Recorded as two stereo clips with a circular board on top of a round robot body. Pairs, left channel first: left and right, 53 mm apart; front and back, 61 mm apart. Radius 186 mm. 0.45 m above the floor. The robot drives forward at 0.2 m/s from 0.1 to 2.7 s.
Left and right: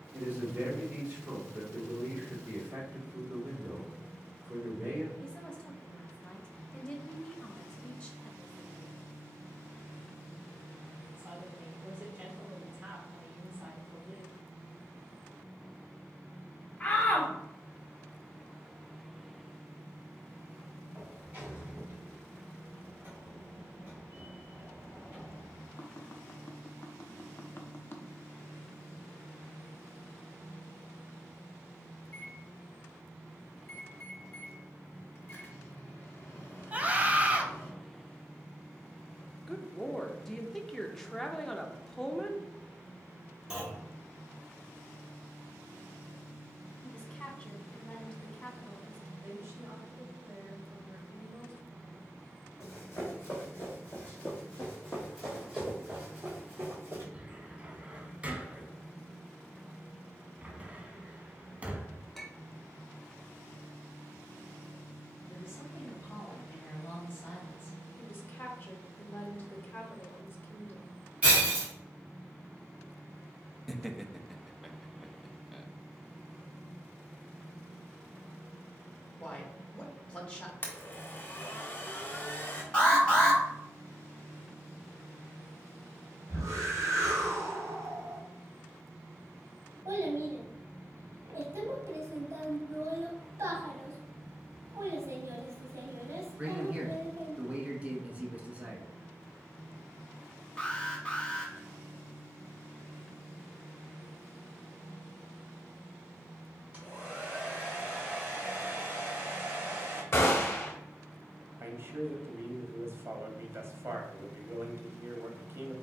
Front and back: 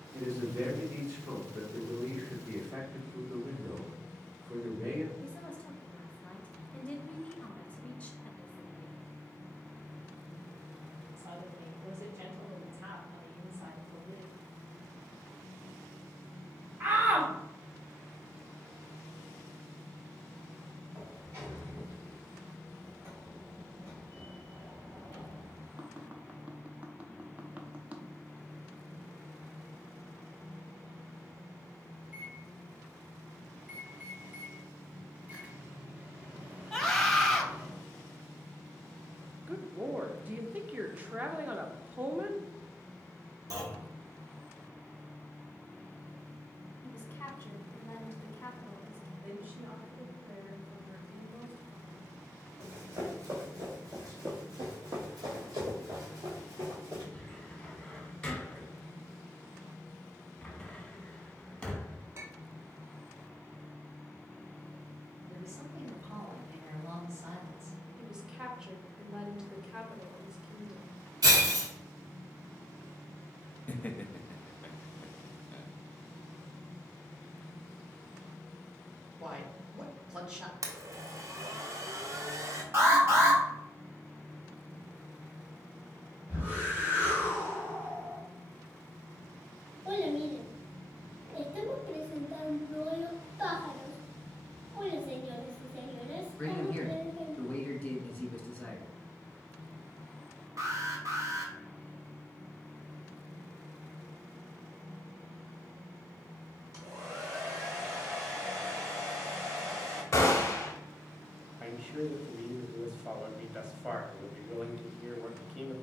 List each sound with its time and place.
0.1 s a man speaking: 140° right, 2.5 m; by 5.1 s 145° right, 2.5 m
5.2 s a woman speaking: 40° left, 0.9 m
11.2 s a woman speaking: 150° right, 1.4 m
16.8 s a shout: 135° left, 1.5 m
20.9 s a sliding door: 145° right, 2.5 m
25.8 s tapping: 120° left, 0.8 m
32.0 s a microwave: 120° left, 1.6 m
36.7 s a scream: 80° right, 1.0 m
39.5 s a woman speaking: 165° left, 0.7 m
43.5 s a clunk: 165° right, 1.3 m
46.8 s a woman speaking: 45° left, 1.1 m
49.2 s a woman speaking: 125° right, 1.6 m
52.6 s running footsteps: 135° left, 1.8 m; by 57.0 s 145° right, 1.6 m
57.1 s a cupboard door: 65° right, 1.1 m
62.1 s a clink: 175° left, 0.8 m
65.3 s a woman speaking: 125° left, 1.6 m
68.0 s a woman speaking: 105° left, 1.3 m
71.2 s breaking glass: 155° right, 2 m
73.7 s laughter: straight ahead, 0.7 m
79.2 s a man speaking: 125° left, 1.2 m
80.6 s a blender: 145° left, 0.5 m
82.7 s an alarm: 155° left, 2 m
86.3 s a whoosh: 120° right, 1.2 m
89.8 s a child speaking: 115° right, 1.6 m
96.4 s a man speaking: 60° right, 1.2 m
100.6 s an alarm: 160° left, 1.1 m
106.7 s a hair dryer: 155° right, 1.8 m
110.1 s a gunshot: 45° left, 0.6 m
111.6 s a man speaking: 105° right, 1.1 m